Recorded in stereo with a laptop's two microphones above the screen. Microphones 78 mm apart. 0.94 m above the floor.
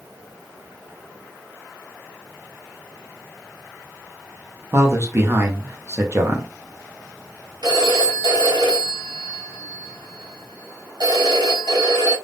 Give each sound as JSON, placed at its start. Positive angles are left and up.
{"t": 4.7, "sound": "a man speaking", "side_deg": -35, "distance_m": 1.3}
{"t": 7.6, "sound": "a phone ringing", "side_deg": -70, "distance_m": 1.5}